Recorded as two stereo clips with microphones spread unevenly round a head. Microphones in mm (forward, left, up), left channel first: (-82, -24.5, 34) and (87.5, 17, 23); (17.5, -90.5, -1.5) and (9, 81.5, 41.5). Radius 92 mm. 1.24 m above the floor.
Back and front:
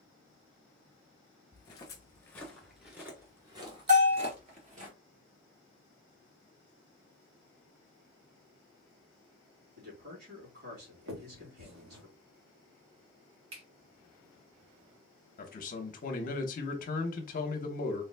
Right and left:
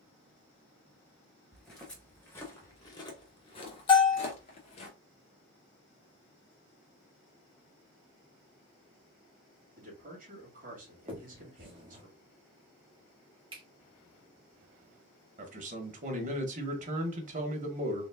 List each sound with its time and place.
1.5 s footsteps: 160° left, 1.3 m; by 4.9 s 30° right, 1.7 m
3.9 s a bell: 20° right, 2 m
9.8 s a man speaking: 45° left, 2.5 m
11.1 s a finger snap: 30° left, 1.6 m
15.4 s a man speaking: 145° left, 1.0 m